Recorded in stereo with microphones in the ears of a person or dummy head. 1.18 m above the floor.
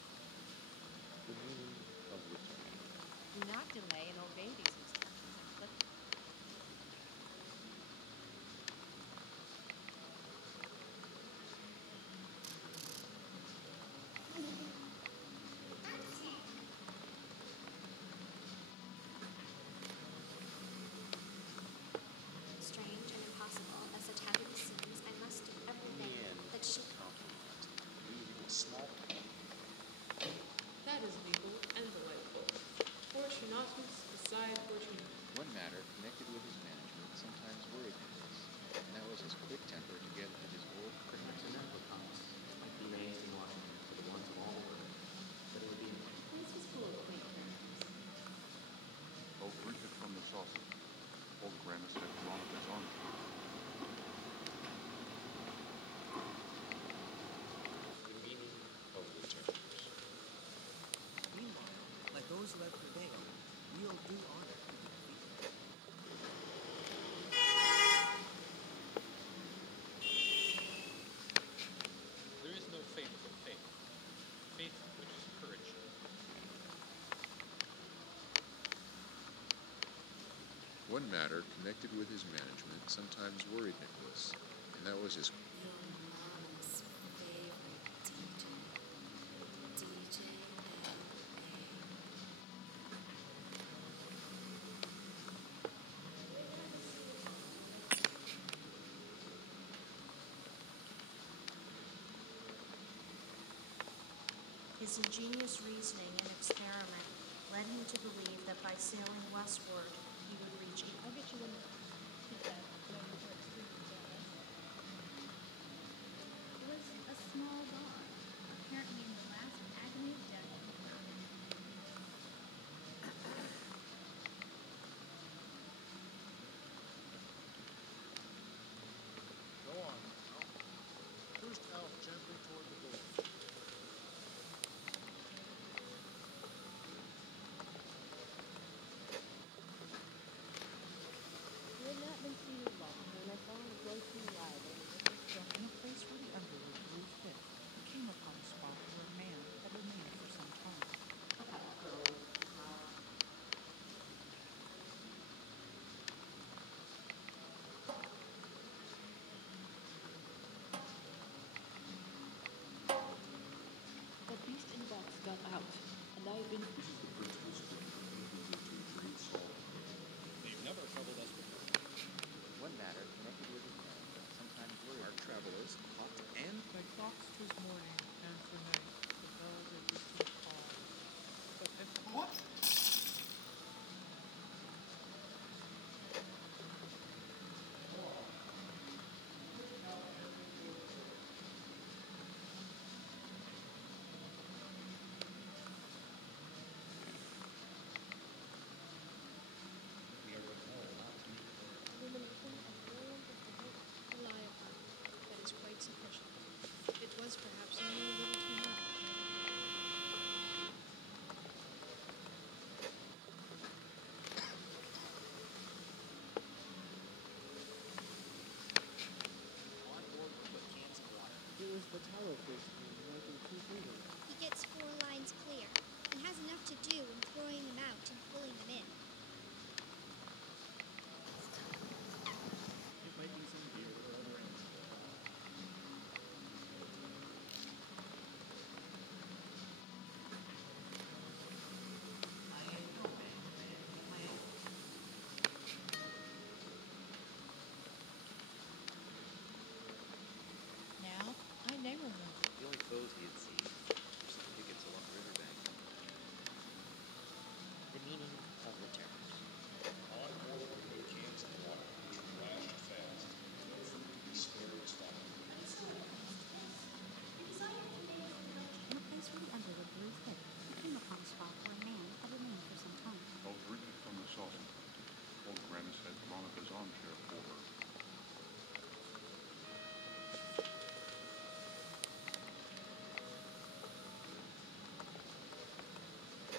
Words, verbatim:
Do not delay and obey these instructions. Let strange and impossible as the tablet seems, I must do everything that she complimented. Using a small pen. That is legal and delightful. Fortunatus beside Fortuna. One matter connected with his management sometimes worried him, and that was his quick temper together with his old criminals and apricots, like the Mays in Washington for the ones of all the world. But it would be this was full of quaint characters. Oh, drink it from the saucer. Old Gramus had drawn up his own. The meaning of the terms. Meanwhile, let those who have prevailed yield due honor to the defeated. There is no faith but faith. Faith which is courage. One matter connected with his management sometimes worried Nicholas, and that was his... Your mama's favorite D J. D J L A. His ingenious reasoning and experiment led him to believe that by sailing westward, he would reach it. I'll get you in the It was a small dog, apparently in the last agony of death he found it. Go on now. Boost Alf gently toward the door. In a place where the underwood grew thick, he came upon a spot where a man had remained for some time. The beast in the box got out, and I have been... This is the principal step of to drink salt. They've never troubled us before. One matter connected with his management sometimes worried. Our travelers, hot and... By clocks 'twas morning, and for night the bells are distant call. But at... What? Sufficient. It was perhaps only a little too much. On board with cans of water. It was the tower fish making two fingers. He gets four lines clear and has enough to do in throwing them out and pulling them in. If I can some beer or other animals. Never know. The only foes he had seen were some pickets along the riverbank. The meaning of the terms. On board with cans of water, which rashed fast. No food to be spared was found. But it's not a He decided to make a In a place where the underwood grew thick, he came upon a spot where a man had remained for some time. I'll drink it from the saucer. Old Gramus had drawn up his armchair for her.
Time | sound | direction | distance
1.3 | a man speaking | 20° right (ahead or behind) | 1.1 m
3.3 | a woman speaking | 35° left (ahead or behind) | 0.8 m
12.4 | a drill | 75° right (ahead or behind) | 2.5 m
14.1 | a zipper | 20° right (ahead or behind) | 3 m
15.8 | a child speaking | 70° left (ahead or behind) | 8 m
22.6 | a woman speaking | 85° left | 4 m
25.8 | a man speaking | 20° right (ahead or behind) | 3 m
29.0 | a door slam | 10° right (ahead or behind) | 4 m
30.9 | a woman speaking | 60° right (ahead or behind) | 4 m
35.3 | a man speaking | 5° right (ahead or behind) | 0.8 m
41.1 | a man speaking | 75° left (ahead or behind) | 3.5 m
46.2 | a woman speaking | 75° right (ahead or behind) | 3.5 m
49.4 | a man speaking | 20° right (ahead or behind) | 1.2 m
52.0 | hammering | 5° right (ahead or behind) | 1.5 m
58.1 | a man speaking | 30° left (ahead or behind) | 4 m
61.3 | a man speaking | 90° right | 0.6 m
66.1 | a car horn | 45° left (ahead or behind) | 8 m
72.4 | a man speaking | centre (ahead or behind) | 1.9 m
80.9 | a man speaking | 55° left (ahead or behind) | 0.5 m
85.5 | a woman speaking | 80° right | 4 m
90.8 | a gunshot | 65° left (ahead or behind) | 3 m
96.3 | a woman speaking | 60° right (ahead or behind) | 5.5 m
97.9 | breaking glass | 10° right (ahead or behind) | 0.8 m
104.8 | a woman speaking | 65° right (ahead or behind) | 2.5 m
111.0 | a woman speaking | 5° left (ahead or behind) | 2.0 m
116.6 | a woman speaking | 75° left (ahead or behind) | 2.5 m
123.0 | throat clearing | 60° left (ahead or behind) | 2.0 m
129.6 | a man speaking | 20° left (ahead or behind) | 1.1 m
141.8 | a woman speaking | 15° left (ahead or behind) | 0.7 m
145.6 | a woman speaking | 50° right (ahead or behind) | 0.9 m
151.4 | a woman speaking | 5° left (ahead or behind) | 10 m
157.9 | a cupboard door | 30° right (ahead or behind) | 0.8 m
164.3 | a woman speaking | 35° left (ahead or behind) | 3 m
166.8 | a man speaking | 65° left (ahead or behind) | 3 m
170.4 | a man speaking | 35° right (ahead or behind) | 1.1 m
172.6 | a man speaking | 20° right (ahead or behind) | 0.9 m
175.0 | a man speaking | 45° right (ahead or behind) | 0.6 m
176.7 | a woman speaking | 65° left (ahead or behind) | 1.0 m
182.1 | breaking glass | 15° left (ahead or behind) | 2.5 m
187.8 | a man speaking | 45° right (ahead or behind) | 6.5 m
200.2 | a man speaking | 50° right (ahead or behind) | 6 m
201.9 | a woman speaking | 15° right (ahead or behind) | 2 m
204.1 | a woman speaking | 45° right (ahead or behind) | 1.3 m
207.8 | a violin | 10° right (ahead or behind) | 0.6 m
214.4 | a cough | 60° left (ahead or behind) | 1.3 m
219.8 | a man speaking | 80° left | 2.0 m
221.6 | a man speaking | 40° right (ahead or behind) | 0.6 m
224.3 | a woman speaking | 40° right (ahead or behind) | 0.7 m
231.3 | a bird | 80° left | 0.8 m
233.0 | a man speaking | 60° right (ahead or behind) | 1.7 m
237.5 | a crack | 10° left (ahead or behind) | 7.5 m
242.5 | a man speaking | 75° right (ahead or behind) | 9.5 m
245.9 | a guitar | 80° left | 4.5 m
251.0 | a woman speaking | 35° left (ahead or behind) | 1.9 m
252.6 | a man speaking | 40° left (ahead or behind) | 1.0 m
257.9 | a man speaking | 35° left (ahead or behind) | 0.7 m
260.1 | a man speaking | 45° left (ahead or behind) | 8 m
265.5 | a woman speaking | 65° right (ahead or behind) | 7.5 m
268.9 | a woman speaking | 85° right | 0.6 m
273.4 | a man speaking | 10° right (ahead or behind) | 2.5 m
279.6 | a trumpet | 15° right (ahead or behind) | 7.5 m